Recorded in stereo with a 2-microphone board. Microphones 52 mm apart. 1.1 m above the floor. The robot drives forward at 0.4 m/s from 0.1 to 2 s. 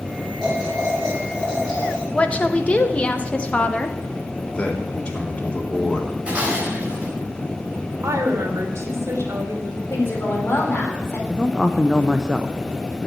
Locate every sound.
0.4 s boiling: 15° left (ahead or behind), 7.5 m; by 2.0 s 20° left (ahead or behind), 7 m
2.1 s a woman speaking: 25° left (ahead or behind), 1.5 m
4.5 s a man speaking: 20° left (ahead or behind), 3.5 m
6.3 s dishes clattering: 25° right (ahead or behind), 3.5 m
8.0 s a woman speaking: 60° right (ahead or behind), 3 m
9.9 s a woman speaking: 45° left (ahead or behind), 6.5 m
11.3 s a man speaking: 5° left (ahead or behind), 0.8 m